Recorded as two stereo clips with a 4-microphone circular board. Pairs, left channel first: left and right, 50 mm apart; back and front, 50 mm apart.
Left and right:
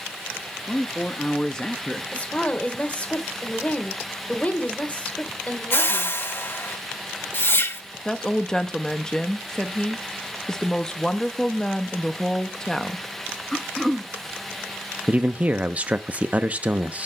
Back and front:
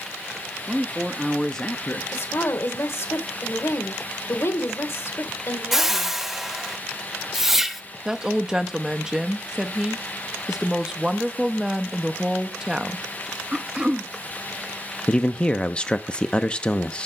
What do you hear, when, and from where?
0.7 s a man speaking: 50° left, 1.0 m; by 2.0 s straight behind, 0.9 m
2.1 s a woman speaking: 150° left, 2 m
5.7 s a whoosh: 80° left, 0.8 m
8.1 s a woman speaking: 50° left, 0.7 m
13.5 s throat clearing: 15° left, 0.9 m
15.1 s a man speaking: 125° right, 0.6 m